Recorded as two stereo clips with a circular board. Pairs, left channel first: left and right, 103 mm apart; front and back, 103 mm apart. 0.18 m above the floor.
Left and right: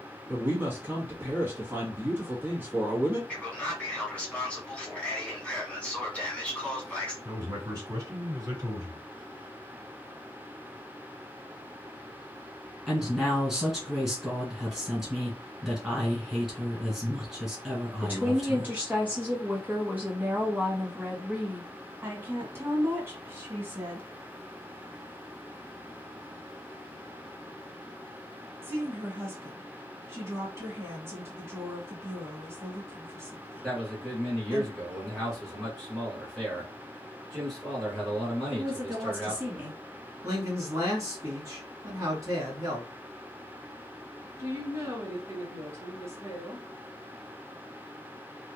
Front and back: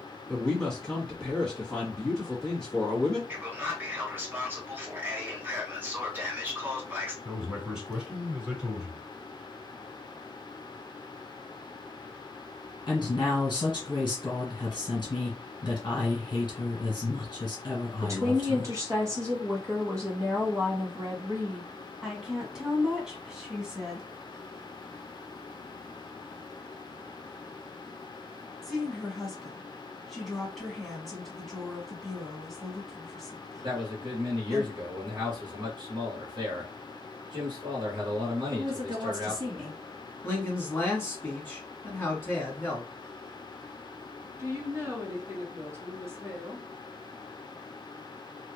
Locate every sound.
0.3 s a man speaking: 70° right, 1.4 m
3.3 s a man speaking: 150° left, 1.2 m
7.2 s a man speaking: 100° right, 2.0 m
12.9 s a woman speaking: 5° right, 1.7 m
18.0 s a woman speaking: 150° right, 1.2 m
22.0 s a woman speaking: 105° right, 1.1 m
28.6 s a woman speaking: 85° right, 1.1 m
33.6 s a man speaking: straight behind, 1.5 m
38.5 s a woman speaking: 155° right, 2 m
40.2 s a man speaking: 55° right, 1.3 m
44.4 s a woman speaking: 135° right, 1.3 m